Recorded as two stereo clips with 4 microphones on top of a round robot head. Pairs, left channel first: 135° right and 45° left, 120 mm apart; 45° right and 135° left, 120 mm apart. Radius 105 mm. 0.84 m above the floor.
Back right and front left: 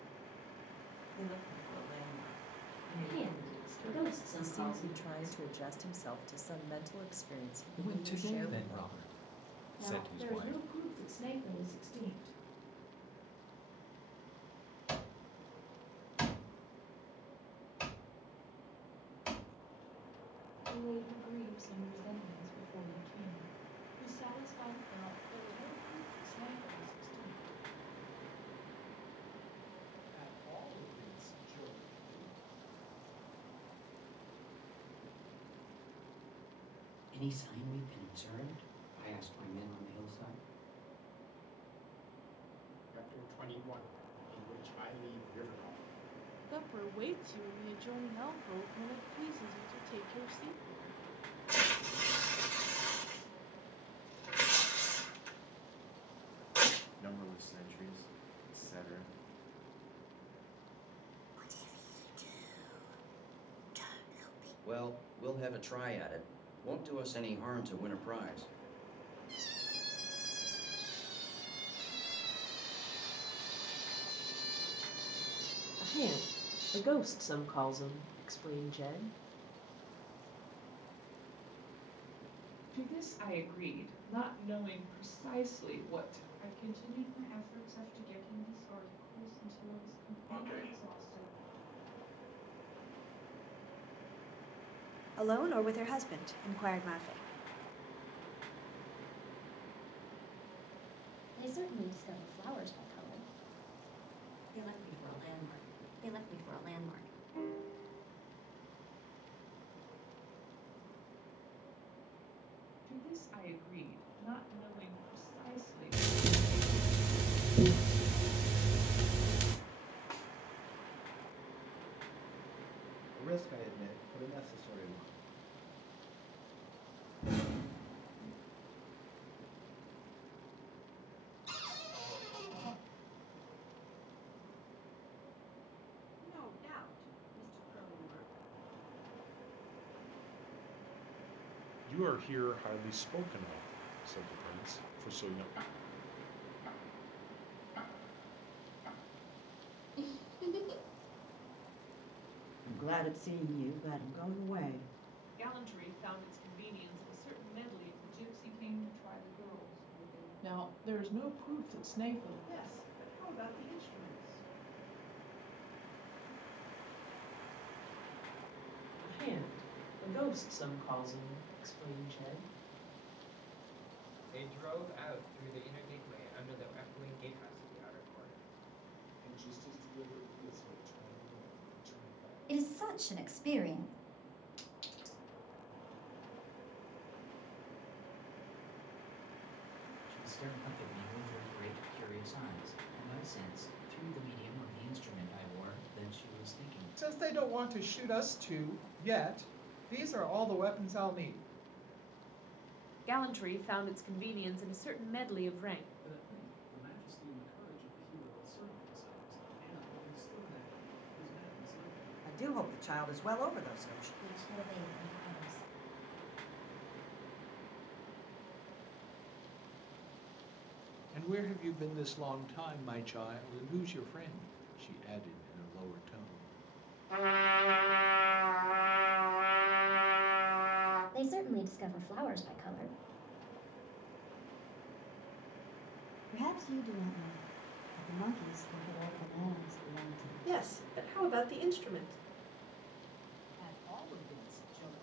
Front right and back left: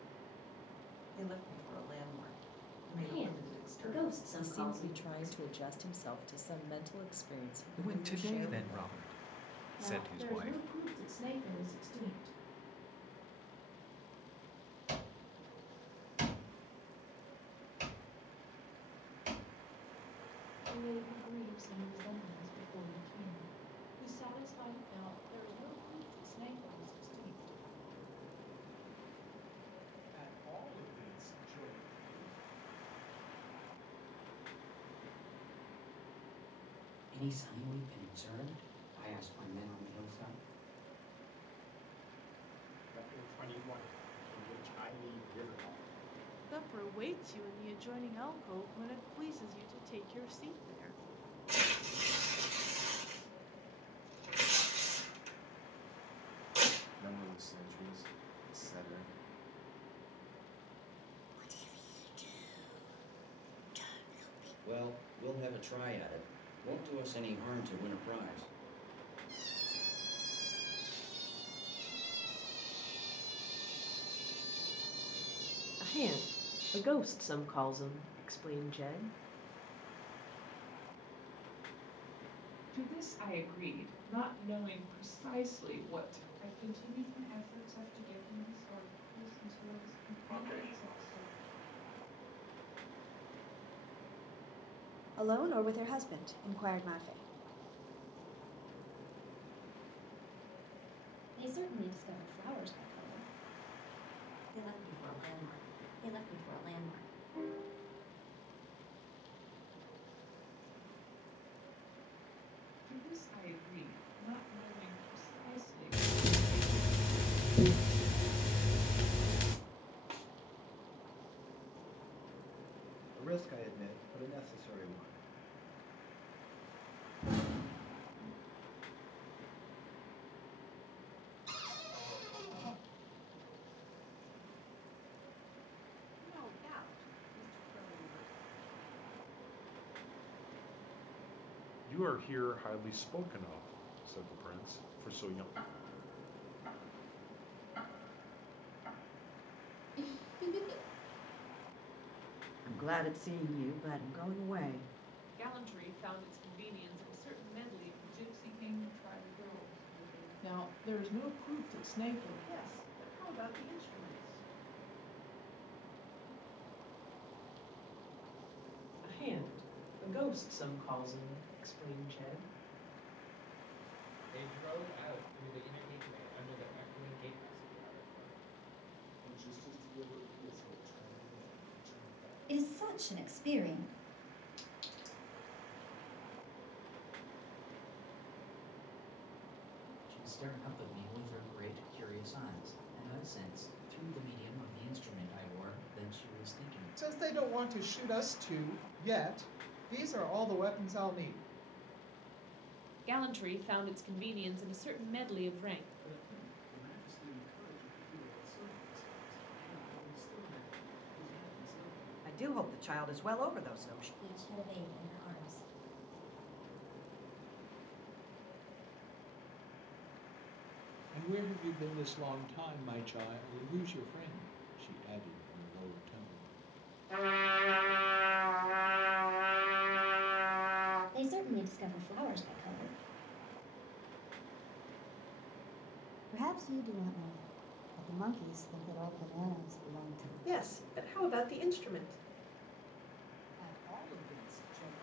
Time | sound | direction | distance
1.1 | a woman speaking | 135° right | 3 m
3.0 | a woman speaking | 140° right | 1.9 m
4.4 | a woman speaking | 75° right | 0.6 m
7.8 | a man speaking | 145° right | 0.6 m
9.8 | a woman speaking | 165° right | 1.3 m
14.9 | an alarm clock | 140° left | 1.2 m
20.7 | a woman speaking | 100° right | 1.4 m
24.9 | a woman speaking | 175° left | 1.4 m
30.1 | a man speaking | 135° right | 3 m
37.1 | a man speaking | 115° right | 3.5 m
42.9 | a man speaking | 105° right | 2.5 m
46.5 | a woman speaking | 50° left | 0.5 m
51.5 | tearing paper | 150° left | 1.3 m
57.0 | a man speaking | 155° left | 0.7 m
61.4 | whispering | 25° right | 0.6 m
64.6 | a man speaking | 140° left | 1.0 m
69.3 | a squeak | 125° left | 1.1 m
75.8 | a woman speaking | 115° right | 0.6 m
82.7 | a woman speaking | 105° right | 3 m
86.4 | a woman speaking | 140° right | 2.5 m
90.3 | a man speaking | 125° right | 1.6 m
95.2 | a woman speaking | 130° left | 0.6 m
101.4 | a woman speaking | 160° left | 1.1 m
104.5 | a woman speaking | 110° right | 3.5 m
106.0 | a woman speaking | 35° right | 0.9 m
107.3 | a piano | 145° right | 1.3 m
112.9 | a woman speaking | 145° left | 1.3 m
115.9 | a thud | straight ahead | 0.7 m
120.1 | a snare drum | 160° left | 1.0 m
123.2 | a man speaking | 20° left | 1.0 m
127.2 | an explosion | 155° right | 1.8 m
131.5 | a cupboard door | 165° right | 1.5 m
136.2 | a woman speaking | 135° right | 1.4 m
141.9 | a man speaking | 30° left | 0.5 m
145.5 | ticking | 135° right | 3.5 m
150.0 | a giggle | 80° right | 1.3 m
152.7 | a woman speaking | 140° right | 0.9 m
155.4 | a woman speaking | 120° right | 1.5 m
158.0 | a woman speaking | 135° right | 3.5 m
160.4 | a woman speaking | straight ahead | 0.9 m
162.5 | a woman speaking | 115° right | 3 m
169.0 | a woman speaking | 120° right | 2.5 m
174.3 | a man speaking | 135° left | 1.3 m
179.2 | a man speaking | 105° right | 3 m
182.5 | a woman speaking | 125° left | 1.0 m
184.6 | a clink | 105° right | 2 m
190.1 | a man speaking | 155° right | 1.6 m
197.0 | a woman speaking | 100° left | 0.8 m
203.1 | a woman speaking | 150° left | 0.7 m
206.0 | a man speaking | 120° right | 3 m
212.2 | a man speaking | 155° right | 0.9 m
214.2 | a woman speaking | 145° right | 2.5 m
221.1 | a man speaking | 135° left | 0.6 m
227.1 | a trumpet | 130° right | 2.5 m
231.1 | a woman speaking | 150° left | 1.1 m
236.3 | a woman speaking | 160° right | 0.6 m
240.4 | a woman speaking | 15° left | 0.9 m
243.6 | a man speaking | 175° right | 1.5 m